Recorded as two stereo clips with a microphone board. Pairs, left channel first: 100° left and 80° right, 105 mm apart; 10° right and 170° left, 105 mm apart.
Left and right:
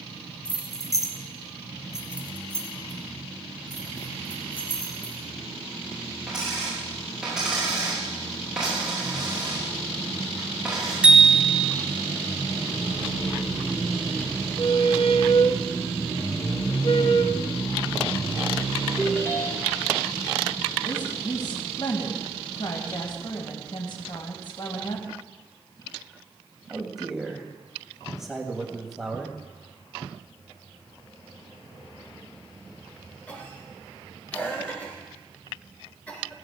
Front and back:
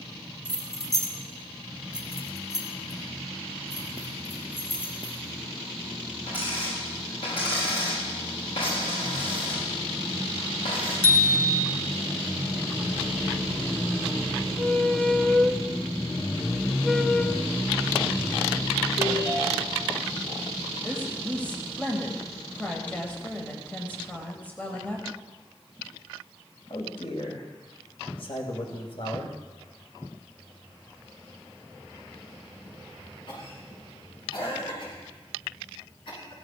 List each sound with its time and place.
0.5 s keys jangling: 55° left, 2.5 m; by 5.2 s 45° right, 5.5 m
6.3 s a dropped coin: 5° left, 9 m
11.0 s a bicycle bell: straight ahead, 2 m
14.6 s a squeak: 70° left, 0.8 m
19.0 s a ringtone: 30° left, 3.5 m
20.8 s a woman speaking: 65° left, 2.5 m
26.7 s a man speaking: 10° left, 3 m
33.3 s a cough: 25° left, 6.5 m